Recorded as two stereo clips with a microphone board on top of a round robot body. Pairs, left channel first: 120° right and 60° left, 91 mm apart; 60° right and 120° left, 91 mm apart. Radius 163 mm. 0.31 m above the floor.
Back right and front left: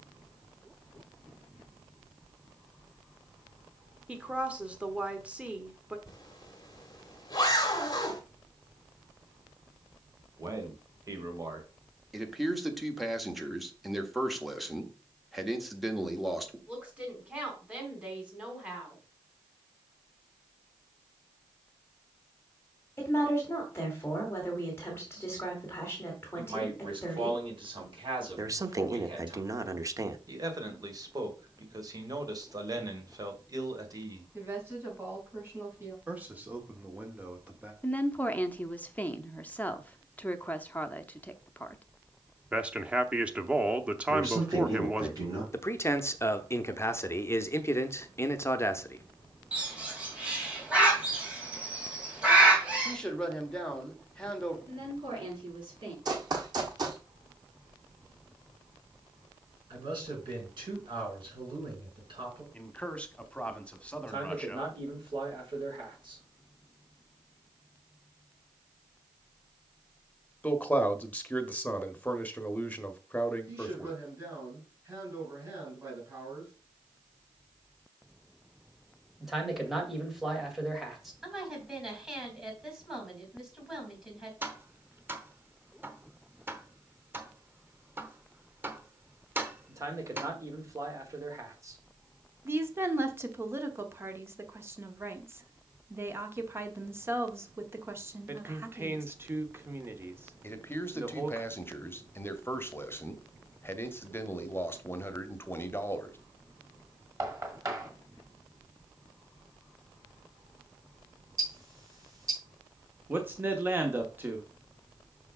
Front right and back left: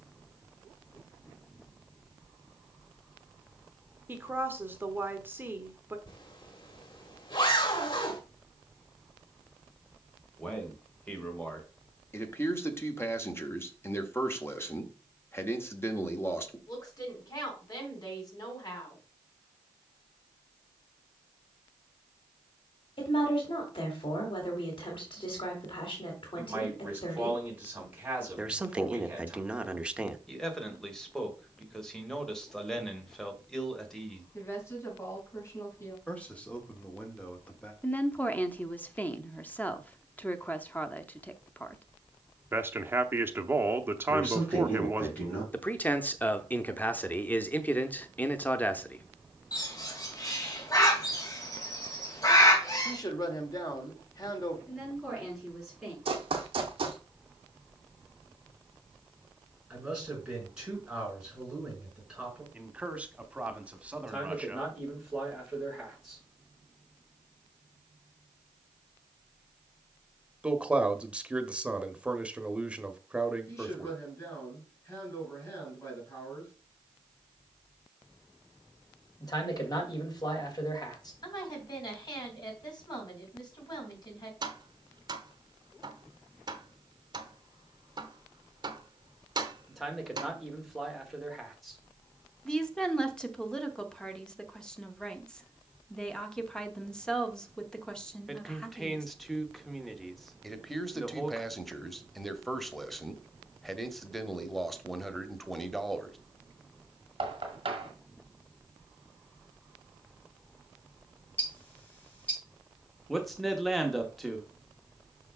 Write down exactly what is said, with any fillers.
He crosses the wide sea, but... When, he remarked. It appears the two passengers, in their first lesson, had incidentally lost... Looks didn't count them days nohow. It matters not, therefore, whether we attempt to describe the passion at twenty or thirty. We might risk falling into some chasm. There is something in it I do not understand. He evidently spoke because he noticed that Lenin felt ill at ease. Divested of all personal feeling. Ursus opened the window at the back. And then poor Auntie was fain, herself, to request Harley to take the part. Best and happiest of all, the time before him was... The pretense of incapacity is impudent in its audacity. You should run him down, hand over... And then poor Auntie was faint. I must have been two hours hallooing at the top of... In Kursk, a province of southern Russia... They did not even fly after their hats. Though clouds obscured the sun and furnished an illusion of crowding earthwork. You should run him down, hand over hand, by the powers. In time they could not even fly after their hats. I might have been a hand at this moment if Mister Wilmington had... In time they could not even fly after their hats. These men left to political parties the question of rights. They occupied themselves with the question it of happiness. It contains two communities. It appears the, the two passengers, in their first lesson, had incidentally lost one hundred twenty dollars. What's Ned Land up to?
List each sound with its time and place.
4.1 s a woman speaking: 110° left, 1.4 m
6.1 s a zipper: 75° right, 2 m
10.4 s a man speaking: 15° left, 1.8 m
12.1 s a man speaking: 25° right, 1.4 m
16.7 s a woman speaking: 15° right, 3.5 m
23.0 s a woman speaking: 55° right, 2 m
26.4 s a man speaking: 50° left, 3.5 m
28.4 s a man speaking: 45° left, 1.0 m
30.3 s a man speaking: 25° left, 1.8 m
34.3 s a woman speaking: straight ahead, 3.5 m
36.1 s a man speaking: 5° left, 1.3 m
37.8 s a woman speaking: 90° right, 1.0 m
42.5 s a man speaking: 115° left, 1.0 m
44.1 s a man speaking: 10° left, 4 m
45.5 s a man speaking: 110° right, 0.9 m
49.5 s a bird: 15° right, 2.5 m
52.9 s a man speaking: 40° right, 1.8 m
54.7 s a woman speaking: 35° left, 5 m
56.0 s running footsteps: 105° left, 1.3 m
59.7 s a man speaking: 40° left, 5.5 m
62.5 s a man speaking: straight behind, 1.3 m
64.0 s a man speaking: 35° left, 4.5 m
70.4 s a man speaking: 175° right, 1.0 m
73.5 s a man speaking: straight ahead, 5 m
79.2 s a man speaking: 25° right, 2.5 m
81.2 s a woman speaking: 20° right, 3.5 m
84.4 s tapping: 120° left, 1.1 m
89.7 s a man speaking: 30° left, 2.0 m
92.5 s a woman speaking: 15° left, 1.2 m
98.3 s a man speaking: 25° left, 1.2 m
100.4 s a man speaking: 145° right, 1.1 m
107.2 s knocking: 115° left, 2.0 m
111.4 s ticking: 10° left, 4 m
113.1 s a man speaking: 25° left, 1.3 m